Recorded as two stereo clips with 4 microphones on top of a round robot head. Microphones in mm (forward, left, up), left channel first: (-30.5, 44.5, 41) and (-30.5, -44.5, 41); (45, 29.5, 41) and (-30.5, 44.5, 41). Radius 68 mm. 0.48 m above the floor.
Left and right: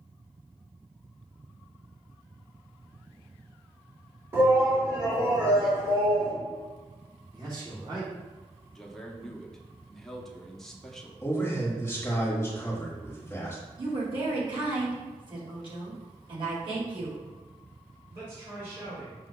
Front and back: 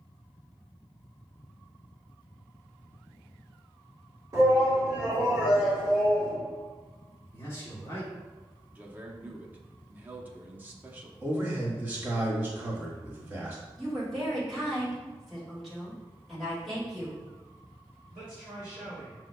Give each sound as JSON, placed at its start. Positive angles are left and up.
{"t": 4.3, "sound": "a shout", "azimuth_deg": -150, "distance_m": 1.3}
{"t": 7.3, "sound": "a man speaking", "azimuth_deg": -60, "distance_m": 1.6}
{"t": 8.8, "sound": "a man speaking", "azimuth_deg": 170, "distance_m": 0.7}
{"t": 11.2, "sound": "a man speaking", "azimuth_deg": 125, "distance_m": 1.2}
{"t": 13.8, "sound": "a woman speaking", "azimuth_deg": -105, "distance_m": 1.8}
{"t": 18.1, "sound": "a man speaking", "azimuth_deg": -115, "distance_m": 1.9}